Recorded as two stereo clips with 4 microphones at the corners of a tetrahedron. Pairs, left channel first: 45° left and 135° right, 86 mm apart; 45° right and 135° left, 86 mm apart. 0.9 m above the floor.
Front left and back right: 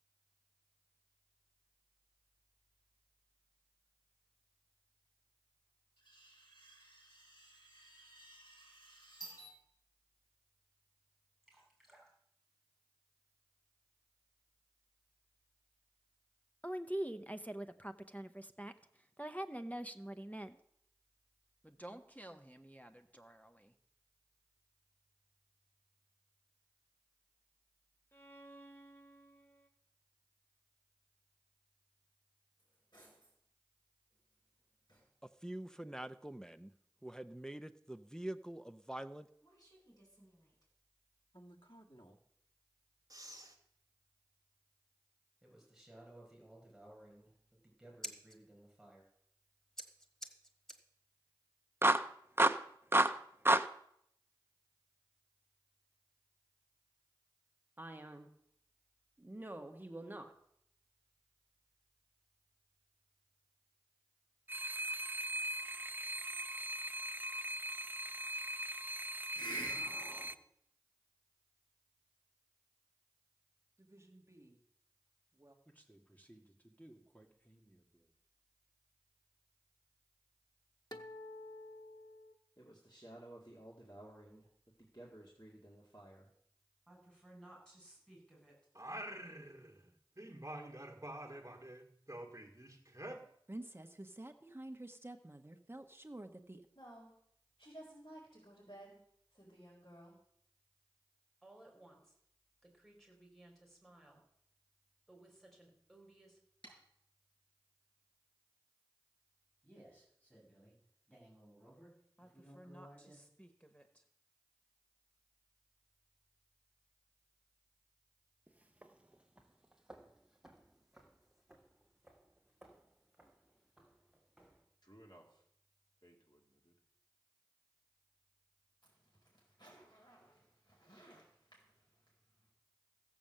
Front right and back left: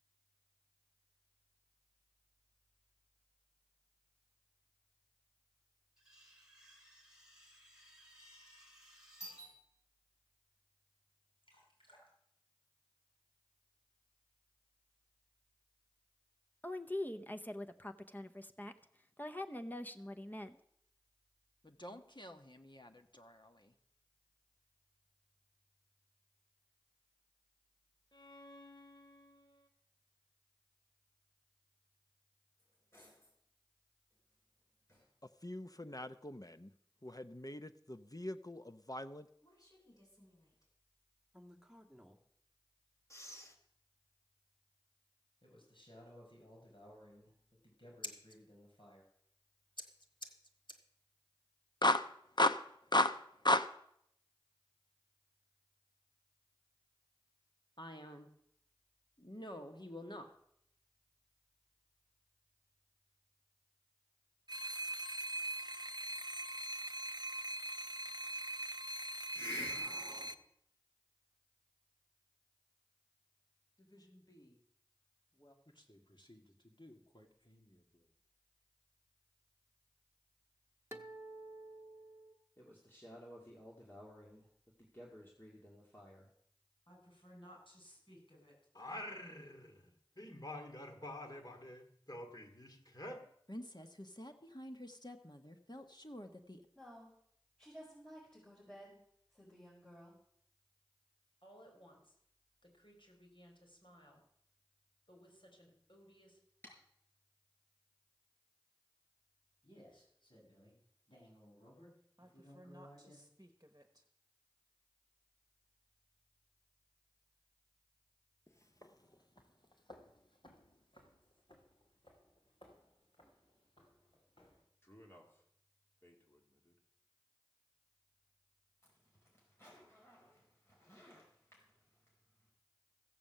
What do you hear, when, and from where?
6.0 s cutlery clinking: 50° left, 4.5 m
9.2 s a doorbell: straight ahead, 7.5 m
11.4 s dripping: 40° right, 5 m
16.6 s a woman speaking: 5° right, 0.8 m
21.6 s a woman speaking: 25° right, 1.1 m
28.1 s a violin: 15° right, 1.3 m
32.6 s cutlery clinking: 15° left, 7 m
35.2 s a man speaking: 35° right, 0.6 m
39.4 s a woman speaking: straight ahead, 9.5 m
41.3 s a woman speaking: 50° left, 1.9 m
43.1 s breathing: 95° right, 1.7 m
45.4 s a man speaking: 50° right, 5 m
48.0 s scissors: 35° right, 1.4 m
51.8 s a clap: 70° right, 0.6 m
57.8 s a man speaking: 65° right, 1.4 m
64.5 s a phone ringing: 160° left, 0.5 m
69.3 s a hiss: 10° left, 6 m
73.8 s a woman speaking: 80° right, 2 m
75.7 s a man speaking: 25° right, 2 m
80.9 s a guitar: 75° left, 1.1 m
82.6 s a man speaking: 15° left, 2.5 m
86.9 s a woman speaking: 35° right, 7.5 m
88.8 s singing: 80° right, 1.6 m
93.5 s a woman speaking: 75° right, 1.2 m
96.8 s a woman speaking: 30° left, 5 m
101.4 s a woman speaking: 40° right, 4 m
106.6 s tapping: 20° left, 5.5 m
109.6 s a man speaking: 25° right, 8 m
112.2 s a woman speaking: 110° left, 1.0 m
118.5 s footsteps: 75° right, 1.0 m; by 124.7 s 45° right, 5.5 m
124.8 s a man speaking: 15° left, 2.5 m
128.8 s a zipper: 15° left, 5 m